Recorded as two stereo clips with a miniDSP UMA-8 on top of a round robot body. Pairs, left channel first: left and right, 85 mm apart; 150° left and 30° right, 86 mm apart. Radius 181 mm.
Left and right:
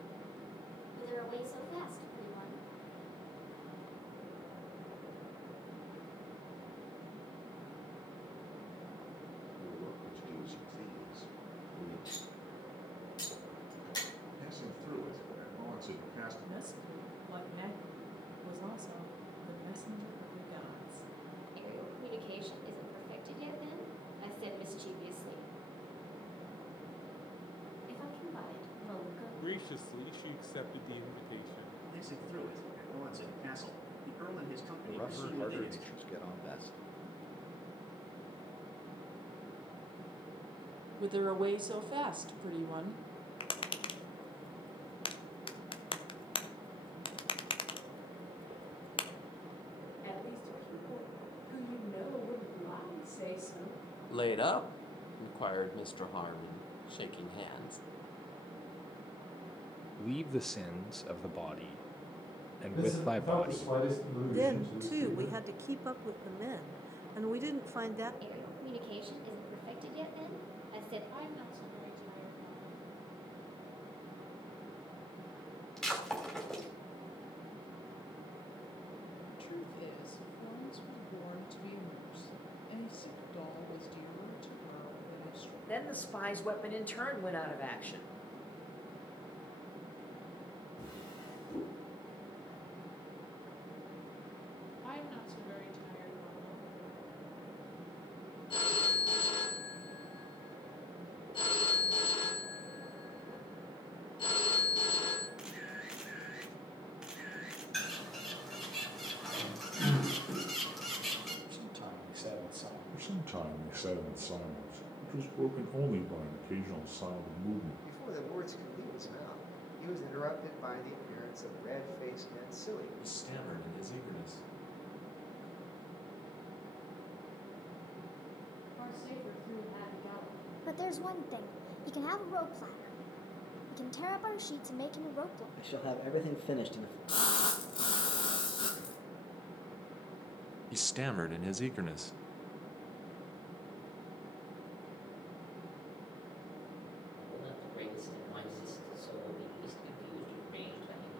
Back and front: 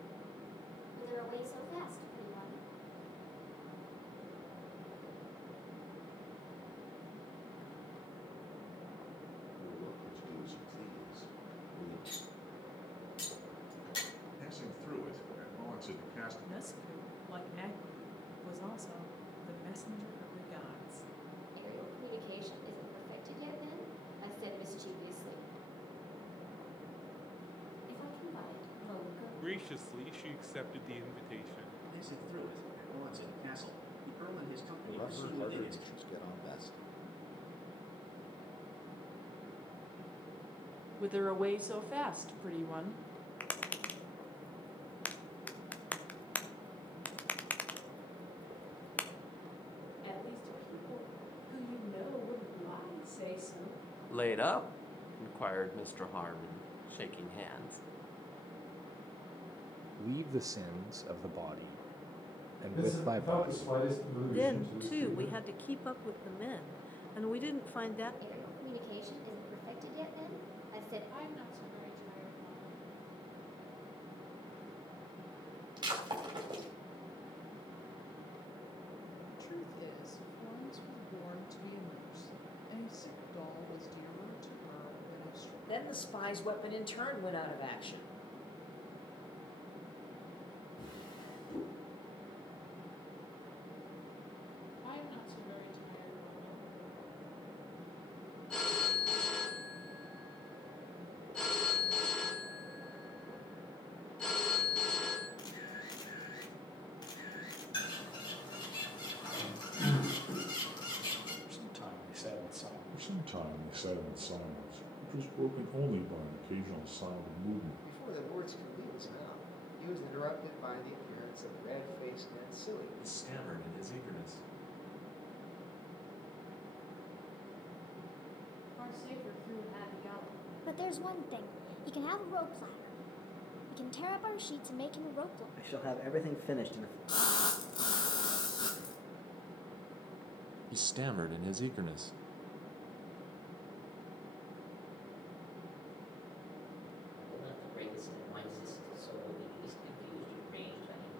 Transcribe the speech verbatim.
Whither away so fast, pretty one? We'll look between some thieves. Passing through it, at once it passed. Messenger, like Agni, was also the messenger of the gods. Aerial communication isn't perfected yet, then? I said mischievously. I thought you might. Graciously, she accepted the invitation. Passing through it, at once in the castle, the Earl and his company were soon within its get on best. Whither away so fast, pretty one? At least a people who you know wouldn't lie say so. Laid up, inquired Mister Harmon, shaking hands. Leave the sins of the body, and this with thy body. Then, too, we had to keep up with the men, and we didn't find that. Aerial communication isn't perfected yet, then? I said, I'm not so very tired. Truth is, Florence was born to be a nurse, and a sick doll was dearer to her than a strong. Then the spy's weapon in turn went out of action. Sometime they sat in silence, which was broken only by an occasional sound of movement. Before the words could leave his mouth, he was interrupted by the appearance of red-faced Matsui. He stammered in his eagerness. Far safer through Hattie. But there's one thing. You can have a rope ladder. You can tear up our sheets and make him a rope ladder. I shall have everything finished in a... He stammered in his eagerness.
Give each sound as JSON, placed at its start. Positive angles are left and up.
{"t": 0.9, "sound": "a woman speaking", "azimuth_deg": 100, "distance_m": 7.0}
{"t": 9.6, "sound": "a man speaking", "azimuth_deg": 165, "distance_m": 4.0}
{"t": 12.1, "sound": "cutlery clinking", "azimuth_deg": 130, "distance_m": 5.5}
{"t": 14.4, "sound": "a man speaking", "azimuth_deg": -125, "distance_m": 1.7}
{"t": 16.4, "sound": "a woman speaking", "azimuth_deg": -120, "distance_m": 2.5}
{"t": 21.6, "sound": "a woman speaking", "azimuth_deg": -70, "distance_m": 2.5}
{"t": 27.9, "sound": "a woman speaking", "azimuth_deg": 170, "distance_m": 3.5}
{"t": 29.4, "sound": "a man speaking", "azimuth_deg": 55, "distance_m": 0.8}
{"t": 31.9, "sound": "a man speaking", "azimuth_deg": -30, "distance_m": 2.0}
{"t": 34.9, "sound": "a man speaking", "azimuth_deg": 165, "distance_m": 1.2}
{"t": 41.0, "sound": "a woman speaking", "azimuth_deg": -105, "distance_m": 1.5}
{"t": 43.4, "sound": "tapping", "azimuth_deg": 80, "distance_m": 0.8}
{"t": 50.0, "sound": "a woman speaking", "azimuth_deg": 145, "distance_m": 7.0}
{"t": 54.1, "sound": "a woman speaking", "azimuth_deg": 80, "distance_m": 1.0}
{"t": 60.0, "sound": "a man speaking", "azimuth_deg": 5, "distance_m": 0.5}
{"t": 62.7, "sound": "a man speaking", "azimuth_deg": 115, "distance_m": 5.5}
{"t": 64.3, "sound": "a woman speaking", "azimuth_deg": -140, "distance_m": 0.9}
{"t": 68.2, "sound": "a woman speaking", "azimuth_deg": -80, "distance_m": 2.5}
{"t": 71.1, "sound": "a woman speaking", "azimuth_deg": -125, "distance_m": 2.5}
{"t": 75.8, "sound": "breaking glass", "azimuth_deg": 5, "distance_m": 2.5}
{"t": 79.3, "sound": "a woman speaking", "azimuth_deg": 105, "distance_m": 0.8}
{"t": 85.7, "sound": "a woman speaking", "azimuth_deg": 165, "distance_m": 1.8}
{"t": 90.8, "sound": "a drawer", "azimuth_deg": 130, "distance_m": 7.0}
{"t": 94.8, "sound": "a woman speaking", "azimuth_deg": 170, "distance_m": 1.8}
{"t": 98.5, "sound": "a phone ringing", "azimuth_deg": 70, "distance_m": 2.5}
{"t": 105.4, "sound": "a camera shutter", "azimuth_deg": -170, "distance_m": 1.0}
{"t": 107.7, "sound": "a bird", "azimuth_deg": 180, "distance_m": 5.0}
{"t": 111.5, "sound": "a man speaking", "azimuth_deg": -115, "distance_m": 3.5}
{"t": 112.9, "sound": "a man speaking", "azimuth_deg": -25, "distance_m": 1.0}
{"t": 117.8, "sound": "a man speaking", "azimuth_deg": 145, "distance_m": 2.0}
{"t": 123.0, "sound": "a man speaking", "azimuth_deg": 90, "distance_m": 3.5}
{"t": 128.8, "sound": "a woman speaking", "azimuth_deg": 95, "distance_m": 3.5}
{"t": 130.7, "sound": "a woman speaking", "azimuth_deg": 135, "distance_m": 0.8}
{"t": 135.6, "sound": "a man speaking", "azimuth_deg": 85, "distance_m": 1.2}
{"t": 137.1, "sound": "a splash", "azimuth_deg": 115, "distance_m": 0.6}
{"t": 140.7, "sound": "a man speaking", "azimuth_deg": 0, "distance_m": 0.5}
{"t": 147.2, "sound": "a man speaking", "azimuth_deg": 110, "distance_m": 7.0}